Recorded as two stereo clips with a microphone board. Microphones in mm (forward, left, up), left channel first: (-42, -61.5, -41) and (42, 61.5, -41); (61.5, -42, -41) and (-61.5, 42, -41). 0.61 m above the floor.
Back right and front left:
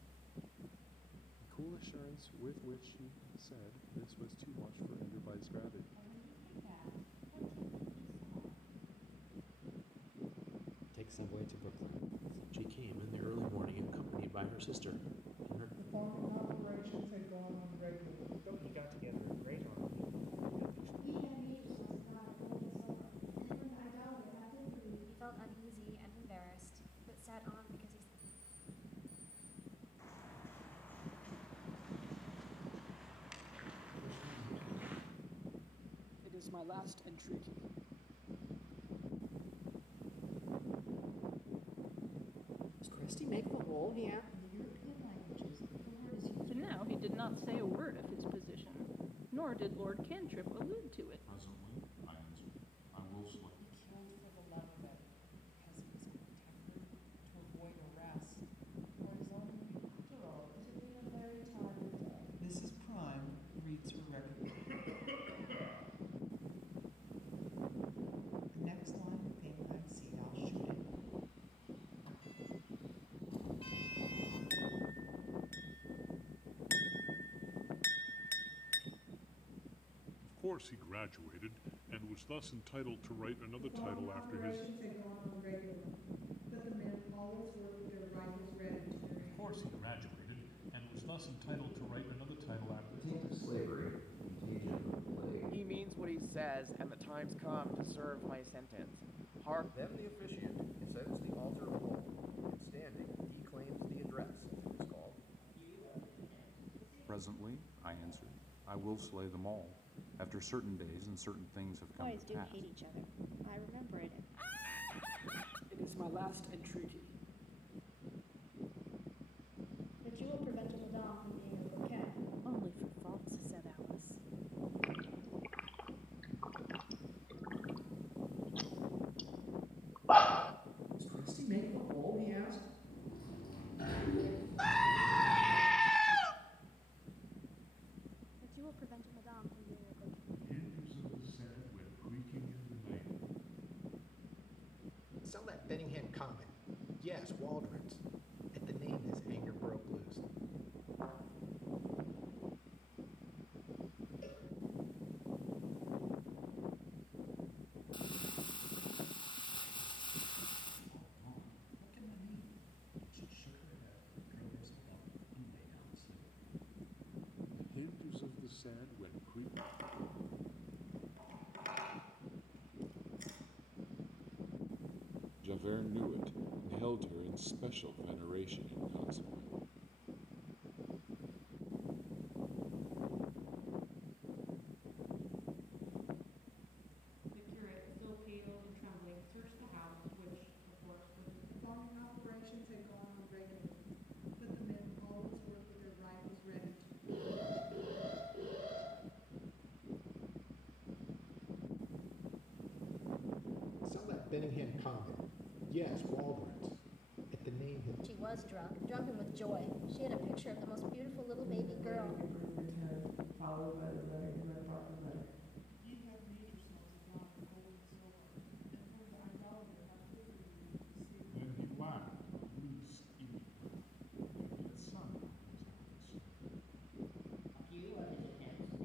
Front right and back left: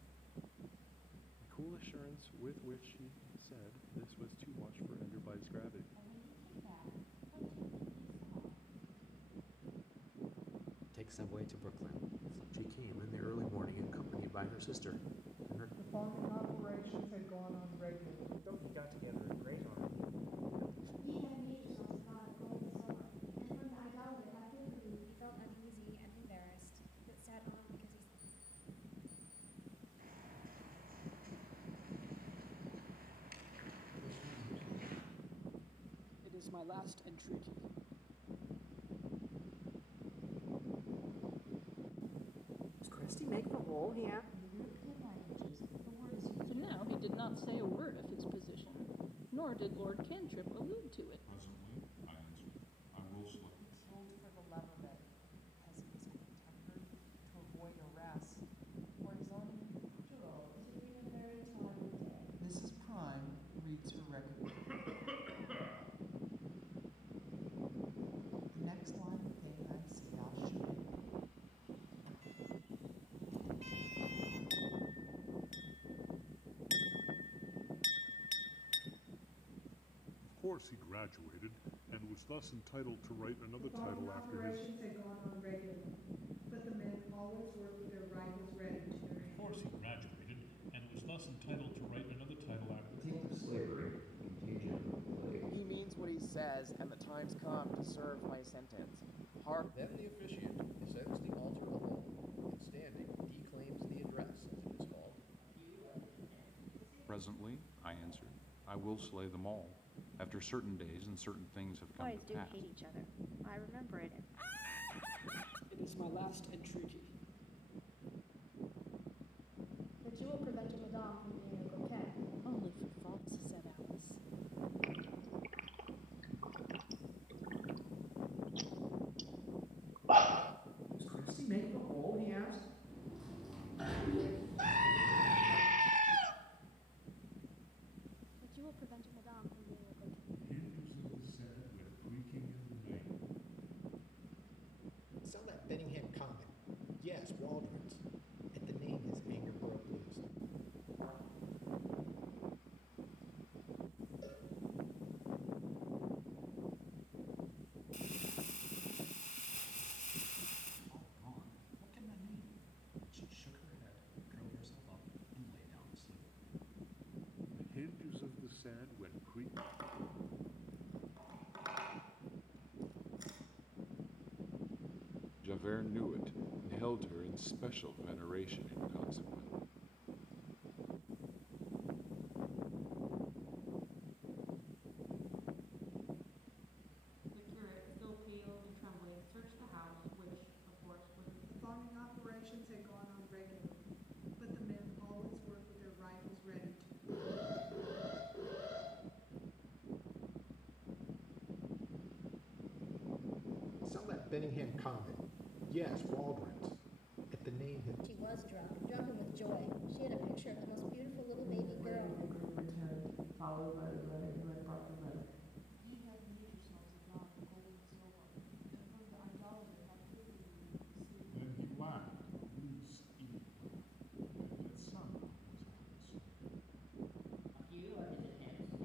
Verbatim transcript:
The cool assurance with which she said this was too much for Enderby's gravity. Take subway to Brooklyn. She came in the early morning accompanied by her sister. Her the farming operations had gone on regularly. Though he got together a great army. We had meetings on spot over the summer, and when I doubted after the food, he felt uneasy and embarrassed, but sat on because his It is my last entreaty. Does Christy make the role? Yeah. To now, he did not say a word of his position, nor did Lord Cantrip allude to it. Presently, I answered, I will slip. Killed for the love of it, because he is protected to avoid arrest. For his own, after all, it has been a very trying day. Missus Prime reads her record. Next line, thing I see, I'll shoot it. Of course, he graduated and was thus entitled to write another title after his. Of course, he graduated and was thus entitled to write another title after his. Slavery, contagion of the plague. He means what he says, and the time's come to serve my sentence. Hark. Then the officiant sets the altar alone. Standing, he claims the address, as it is called. Presently, I answered, I will slay them all. After certain days and certain things have come to pass. Boys did hate each other. I remember it. It is my last entreaty. But you will prevent Madame from being a coquette. Only for faults, said Alice. Does Christy make a hole, he asked? But you will prevent Madame from being a coquette. Sell that Benningham Common. Yes, Waldron's. At the name his anger broke loose. The hinges of the sand went creaking. Javert knew it and held her in special veneration in consequence. The curate, still pale and trembling, searched the house, which, of course, was the farming operations had gone on regularly, but the men always worked with their rifles ready to. Sell that Benningham Common. Yes, Waldron's. At the name his. She was drunk, drunken with joy. She had a picture of the most beautiful little baby girl. The group returned, followed by the letter who had brought the letter. You have made yourself a god of gold and silver, and from the idolater have given you to see. Then he laughed, a loose, eating laugh, and yet somehow was out of sleep. A few of his attempts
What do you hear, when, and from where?
1.4 s a man speaking: 105° right, 0.7 m
6.0 s a woman speaking: 90° left, 4 m
10.9 s a man speaking: 125° right, 1.6 m
12.5 s a man speaking: 25° left, 1.5 m
15.8 s a woman speaking: 40° left, 3 m
18.4 s a man speaking: 90° left, 2 m
21.0 s a woman speaking: 105° right, 6 m
25.1 s a woman speaking: 35° right, 3 m
28.2 s an alarm clock: 55° right, 9 m
30.0 s footsteps: 165° left, 5.5 m; by 35.0 s 135° left, 7.5 m
34.0 s a man speaking: 90° left, 8 m
36.2 s a man speaking: 105° left, 0.8 m
42.8 s a man speaking: 105° right, 1.2 m
44.3 s a woman speaking: 145° right, 4 m
46.5 s a woman speaking: 15° right, 0.7 m
51.3 s a man speaking: 70° right, 4 m
53.6 s a woman speaking: 100° right, 3.5 m
59.9 s a woman speaking: 120° left, 4 m
62.4 s a woman speaking: 155° right, 4 m
64.5 s a cough: 60° left, 6.5 m
68.5 s a woman speaking: 85° left, 4.5 m
70.9 s a sliding door: 175° right, 3 m
74.5 s a clink: 55° right, 0.9 m
80.2 s a man speaking: 40° right, 0.6 m
83.6 s a woman speaking: 115° right, 8 m
89.2 s a man speaking: 60° right, 3 m
92.9 s a man speaking: straight behind, 5 m
95.5 s a woman speaking: 15° right, 0.7 m
99.7 s a man speaking: 50° right, 2.5 m
105.4 s a man speaking: 170° right, 5.5 m
107.1 s a man speaking: 35° left, 0.7 m
112.0 s a woman speaking: 70° left, 0.8 m
114.3 s laughter: 75° right, 0.7 m
115.7 s a man speaking: 15° right, 2.0 m
120.0 s a woman speaking: 95° right, 3 m
122.5 s a woman speaking: 15° right, 0.6 m
124.8 s a gasp: 155° left, 1.0 m
131.0 s a man speaking: 45° left, 10 m
132.8 s a sliding door: 130° right, 7.5 m
134.6 s a scream: 150° left, 1.4 m
138.4 s a woman speaking: 115° left, 0.8 m
140.3 s a man speaking: 45° right, 4.5 m
145.2 s a man speaking: 40° right, 2.5 m
151.0 s a thud: 135° left, 7.5 m
154.2 s a cowbell: 100° right, 4.5 m
157.9 s crumpling: 65° right, 3 m
160.9 s a man speaking: 125° right, 4 m
167.6 s a man speaking: 145° right, 1.1 m
169.6 s a running tap: 80° left, 5 m
175.4 s a man speaking: 45° left, 0.7 m
187.3 s a woman speaking: 85° left, 6 m
191.5 s a woman speaking: 130° right, 7.5 m
197.1 s an alarm: 35° left, 8.5 m
203.8 s a man speaking: 120° right, 1.8 m
208.0 s a woman speaking: 35° right, 2.5 m
211.4 s a woman speaking: 80° left, 5 m
215.8 s a woman speaking: 155° right, 5 m
221.3 s a man speaking: 80° right, 4.5 m
227.6 s a man speaking: 170° right, 4.5 m